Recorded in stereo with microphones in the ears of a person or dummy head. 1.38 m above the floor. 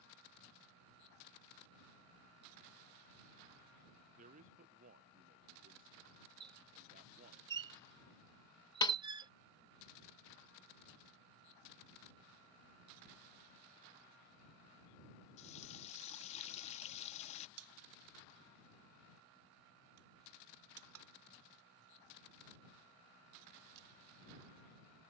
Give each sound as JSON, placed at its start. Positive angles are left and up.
{"t": 4.2, "sound": "a man speaking", "side_deg": -40}
{"t": 6.4, "sound": "a squeak", "side_deg": -25}
{"t": 8.8, "sound": "a snare drum", "side_deg": 20}
{"t": 15.4, "sound": "a running tap", "side_deg": 40}
{"t": 17.6, "sound": "a pop", "side_deg": -85}